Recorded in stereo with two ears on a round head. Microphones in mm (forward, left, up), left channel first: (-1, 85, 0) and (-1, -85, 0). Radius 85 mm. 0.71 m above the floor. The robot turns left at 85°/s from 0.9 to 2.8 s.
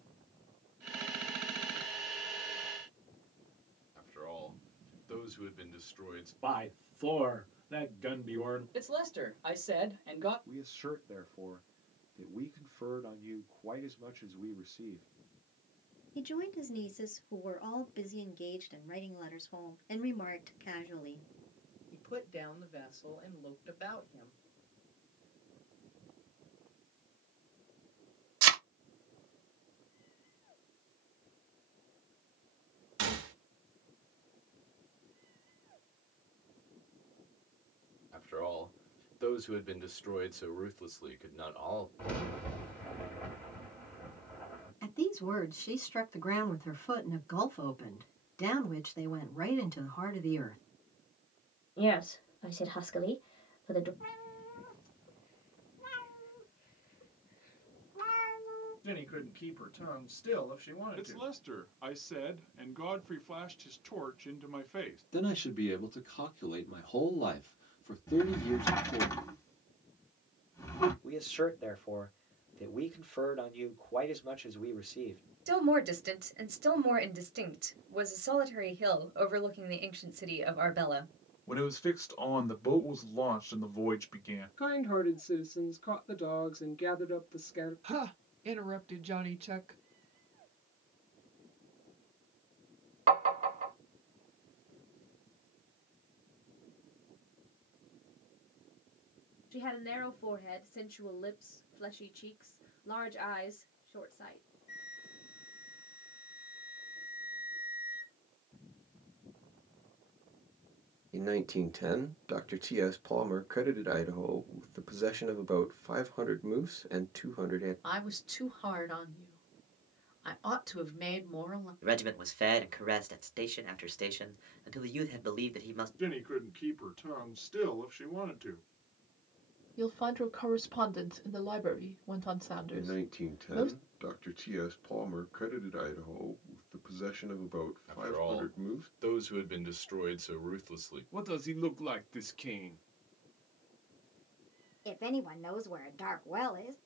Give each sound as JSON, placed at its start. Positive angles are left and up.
{"t": 4.0, "sound": "a man speaking", "side_deg": 5, "distance_m": 1.6}
{"t": 6.4, "sound": "a man speaking", "side_deg": -5, "distance_m": 1.0}
{"t": 8.7, "sound": "a man speaking", "side_deg": -25, "distance_m": 1.2}
{"t": 10.5, "sound": "a man speaking", "side_deg": -15, "distance_m": 0.6}
{"t": 16.1, "sound": "a woman speaking", "side_deg": 45, "distance_m": 0.7}
{"t": 21.9, "sound": "a woman speaking", "side_deg": 45, "distance_m": 1.8}
{"t": 28.4, "sound": "a thud", "side_deg": -80, "distance_m": 0.6}
{"t": 33.0, "sound": "a gunshot", "side_deg": -70, "distance_m": 0.6}
{"t": 38.1, "sound": "a man speaking", "side_deg": 0, "distance_m": 1.8}
{"t": 42.0, "sound": "a crack", "side_deg": 5, "distance_m": 2.0}
{"t": 44.8, "sound": "a woman speaking", "side_deg": 15, "distance_m": 1.2}
{"t": 51.8, "sound": "a woman speaking", "side_deg": 25, "distance_m": 1.0}
{"t": 54.0, "sound": "a cat meowing", "side_deg": 50, "distance_m": 1.1}
{"t": 58.8, "sound": "a man speaking", "side_deg": 50, "distance_m": 1.3}
{"t": 61.0, "sound": "a man speaking", "side_deg": 0, "distance_m": 0.8}
{"t": 65.1, "sound": "a man speaking", "side_deg": 45, "distance_m": 1.5}
{"t": 68.1, "sound": "a drawer", "side_deg": 15, "distance_m": 1.0}
{"t": 71.0, "sound": "a man speaking", "side_deg": 0, "distance_m": 1.7}
{"t": 75.5, "sound": "a woman speaking", "side_deg": -55, "distance_m": 1.0}
{"t": 81.5, "sound": "a man speaking", "side_deg": 15, "distance_m": 0.9}
{"t": 84.6, "sound": "a woman speaking", "side_deg": 45, "distance_m": 1.6}
{"t": 87.8, "sound": "a woman speaking", "side_deg": -35, "distance_m": 0.7}
{"t": 93.1, "sound": "tapping", "side_deg": -35, "distance_m": 1.0}
{"t": 99.5, "sound": "a woman speaking", "side_deg": 50, "distance_m": 0.7}
{"t": 104.7, "sound": "a flute", "side_deg": 40, "distance_m": 1.5}
{"t": 111.1, "sound": "a man speaking", "side_deg": -15, "distance_m": 0.6}
{"t": 117.8, "sound": "a woman speaking", "side_deg": 0, "distance_m": 1.5}
{"t": 121.8, "sound": "a man speaking", "side_deg": -45, "distance_m": 0.8}
{"t": 126.0, "sound": "a man speaking", "side_deg": 0, "distance_m": 2.0}
{"t": 129.8, "sound": "a woman speaking", "side_deg": 5, "distance_m": 0.6}
{"t": 132.7, "sound": "a man speaking", "side_deg": 5, "distance_m": 0.8}
{"t": 137.9, "sound": "a man speaking", "side_deg": -40, "distance_m": 1.0}
{"t": 141.1, "sound": "a man speaking", "side_deg": 0, "distance_m": 0.6}
{"t": 144.8, "sound": "a woman speaking", "side_deg": 15, "distance_m": 0.5}